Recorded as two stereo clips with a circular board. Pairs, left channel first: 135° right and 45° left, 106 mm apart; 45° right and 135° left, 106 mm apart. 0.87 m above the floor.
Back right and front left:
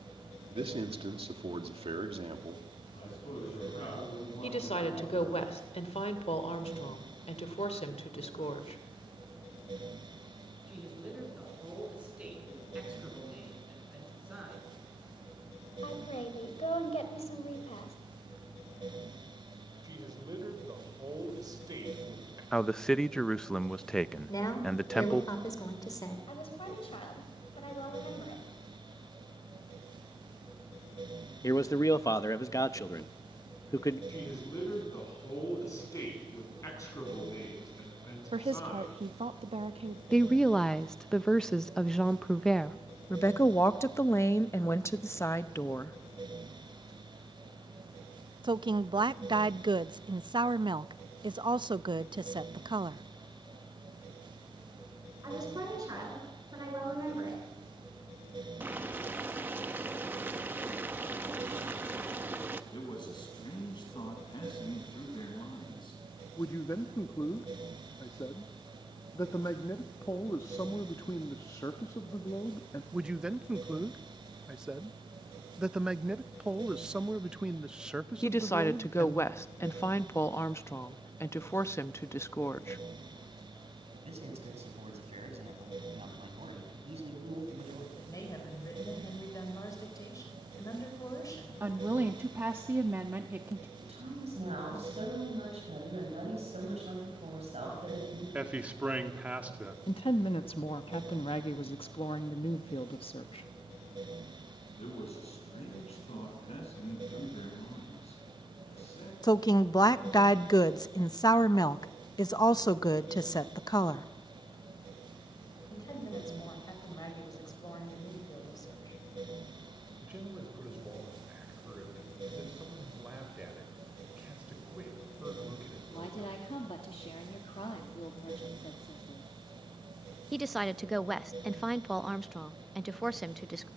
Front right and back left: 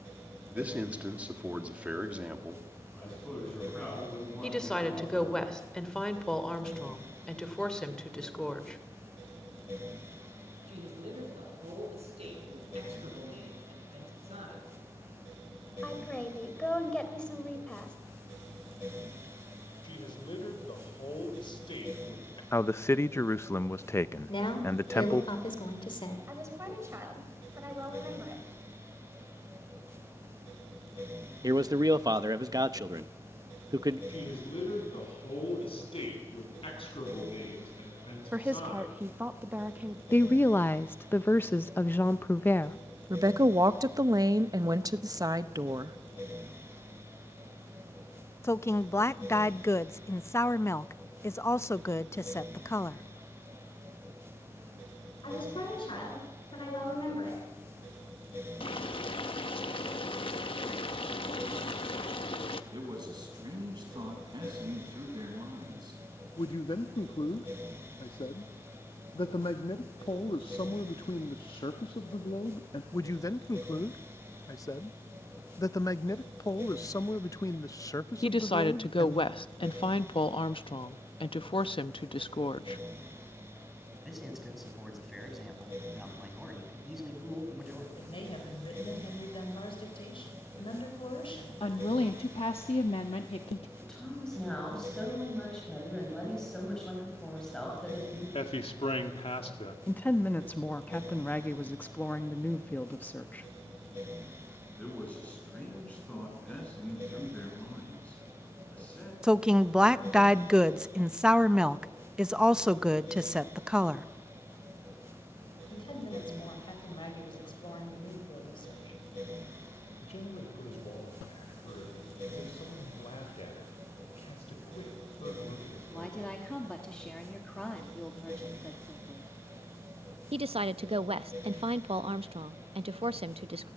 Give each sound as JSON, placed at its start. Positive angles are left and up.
{"t": 0.5, "sound": "a man speaking", "azimuth_deg": 60, "distance_m": 2.0}
{"t": 2.9, "sound": "a man speaking", "azimuth_deg": -125, "distance_m": 9.5}
{"t": 4.4, "sound": "a woman speaking", "azimuth_deg": -130, "distance_m": 2.5}
{"t": 10.7, "sound": "a man speaking", "azimuth_deg": 125, "distance_m": 8.5}
{"t": 15.8, "sound": "a woman speaking", "azimuth_deg": -125, "distance_m": 3.0}
{"t": 19.8, "sound": "a man speaking", "azimuth_deg": -5, "distance_m": 3.5}
{"t": 22.5, "sound": "a man speaking", "azimuth_deg": -60, "distance_m": 0.5}
{"t": 24.3, "sound": "a woman speaking", "azimuth_deg": -80, "distance_m": 3.5}
{"t": 26.3, "sound": "a woman speaking", "azimuth_deg": -160, "distance_m": 5.0}
{"t": 31.4, "sound": "a man speaking", "azimuth_deg": 175, "distance_m": 0.9}
{"t": 34.1, "sound": "a man speaking", "azimuth_deg": -75, "distance_m": 9.0}
{"t": 38.3, "sound": "a woman speaking", "azimuth_deg": 60, "distance_m": 0.9}
{"t": 40.1, "sound": "a woman speaking", "azimuth_deg": -60, "distance_m": 0.6}
{"t": 43.1, "sound": "a woman speaking", "azimuth_deg": 170, "distance_m": 0.8}
{"t": 48.4, "sound": "a woman speaking", "azimuth_deg": 15, "distance_m": 0.5}
{"t": 55.2, "sound": "a woman speaking", "azimuth_deg": -10, "distance_m": 9.5}
{"t": 58.6, "sound": "boiling", "azimuth_deg": -25, "distance_m": 1.0}
{"t": 62.7, "sound": "a man speaking", "azimuth_deg": 180, "distance_m": 7.0}
{"t": 66.4, "sound": "a man speaking", "azimuth_deg": -80, "distance_m": 1.2}
{"t": 72.9, "sound": "a man speaking", "azimuth_deg": -30, "distance_m": 0.6}
{"t": 78.2, "sound": "a woman speaking", "azimuth_deg": -70, "distance_m": 0.8}
{"t": 84.0, "sound": "a man speaking", "azimuth_deg": 45, "distance_m": 5.5}
{"t": 88.0, "sound": "a woman speaking", "azimuth_deg": -80, "distance_m": 4.0}
{"t": 91.6, "sound": "a woman speaking", "azimuth_deg": -25, "distance_m": 1.1}
{"t": 93.8, "sound": "a woman speaking", "azimuth_deg": 40, "distance_m": 6.5}
{"t": 98.3, "sound": "a man speaking", "azimuth_deg": -30, "distance_m": 2.5}
{"t": 99.9, "sound": "a woman speaking", "azimuth_deg": -115, "distance_m": 1.0}
{"t": 104.8, "sound": "a man speaking", "azimuth_deg": -120, "distance_m": 9.5}
{"t": 109.2, "sound": "a woman speaking", "azimuth_deg": -145, "distance_m": 0.8}
{"t": 115.7, "sound": "a woman speaking", "azimuth_deg": -85, "distance_m": 5.0}
{"t": 120.0, "sound": "a man speaking", "azimuth_deg": -35, "distance_m": 4.0}
{"t": 125.9, "sound": "a woman speaking", "azimuth_deg": -125, "distance_m": 1.9}
{"t": 130.3, "sound": "a woman speaking", "azimuth_deg": 135, "distance_m": 0.6}